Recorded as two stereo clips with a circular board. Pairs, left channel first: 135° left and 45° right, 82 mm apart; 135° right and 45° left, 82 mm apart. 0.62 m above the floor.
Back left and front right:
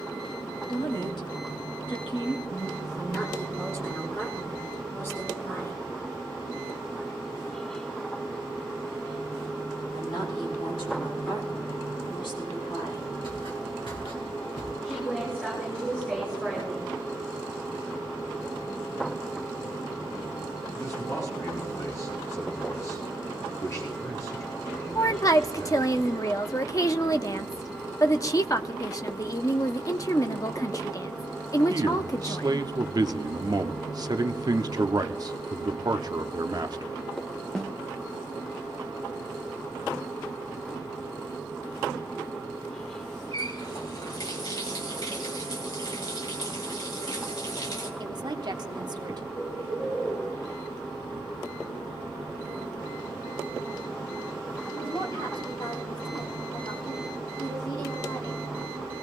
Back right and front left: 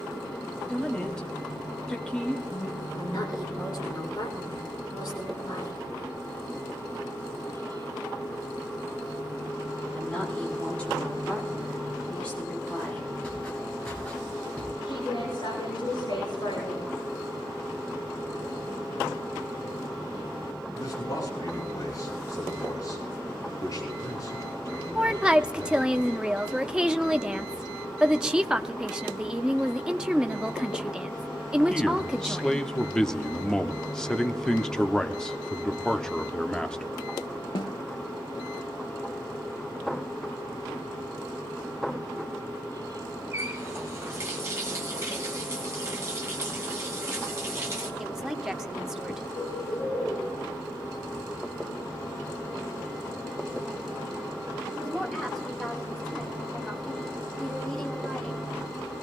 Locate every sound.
0.7 s a woman speaking: 145° left, 3 m
3.0 s a woman speaking: 170° right, 7.5 m
9.9 s a woman speaking: 150° left, 6.5 m
13.2 s footsteps: 150° left, 3.5 m
14.8 s a woman speaking: 150° right, 9 m
20.7 s a man speaking: 175° right, 7 m
24.9 s a woman speaking: 120° left, 0.7 m
31.7 s a man speaking: 55° right, 0.9 m
37.5 s a snare drum: 145° right, 0.6 m
43.3 s a running tap: 100° left, 4 m
48.0 s a woman speaking: 35° right, 1.1 m
49.3 s a bird: 160° right, 10 m
54.7 s a woman speaking: 140° left, 4 m